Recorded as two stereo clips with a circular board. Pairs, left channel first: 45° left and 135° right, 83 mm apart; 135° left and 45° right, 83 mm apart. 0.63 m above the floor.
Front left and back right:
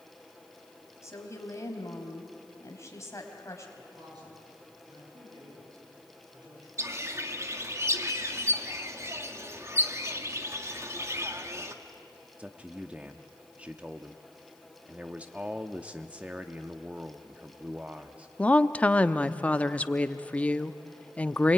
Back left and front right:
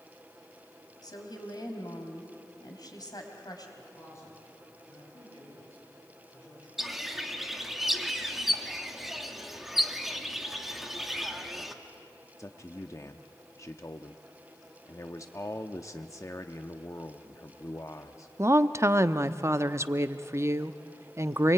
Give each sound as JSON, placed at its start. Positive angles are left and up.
{"t": 1.0, "sound": "a woman speaking", "azimuth_deg": 100, "distance_m": 3.5}
{"t": 3.8, "sound": "a man speaking", "azimuth_deg": -170, "distance_m": 8.0}
{"t": 6.8, "sound": "a bird", "azimuth_deg": -130, "distance_m": 1.3}
{"t": 12.4, "sound": "a man speaking", "azimuth_deg": 160, "distance_m": 0.7}
{"t": 18.4, "sound": "a woman speaking", "azimuth_deg": -20, "distance_m": 0.6}